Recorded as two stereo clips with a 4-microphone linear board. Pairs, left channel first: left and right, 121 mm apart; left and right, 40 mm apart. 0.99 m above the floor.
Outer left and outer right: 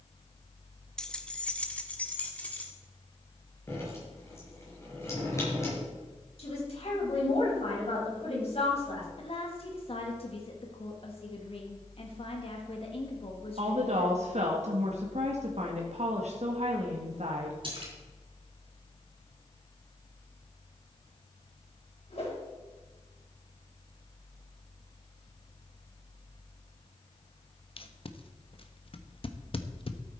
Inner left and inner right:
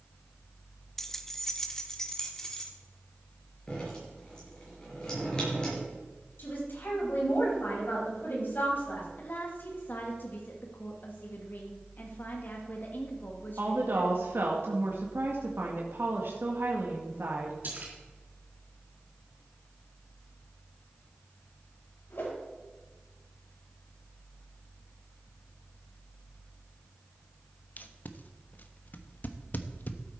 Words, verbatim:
She was terribly mortified about the pudding socks last. At last he decided to visit the court of Sigurdriv and find out where the ink bowl was All the hidden. dolls felt and were surprised to find it polished so highly inside.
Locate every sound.
1.0 s keys jangling: 5° left (ahead or behind), 0.6 m; by 2.7 s 15° left (ahead or behind), 1.8 m
3.7 s dripping: 25° left (ahead or behind), 6.5 m
6.4 s a woman speaking: 55° left (ahead or behind), 5.5 m
9.2 s a woman speaking: 50° left (ahead or behind), 1.6 m
13.6 s a woman speaking: 65° right (ahead or behind), 1.6 m
17.6 s a splash: 45° right (ahead or behind), 4 m
22.1 s a whoosh: 60° left (ahead or behind), 4.5 m
27.8 s tape being pulled: 50° left (ahead or behind), 0.9 m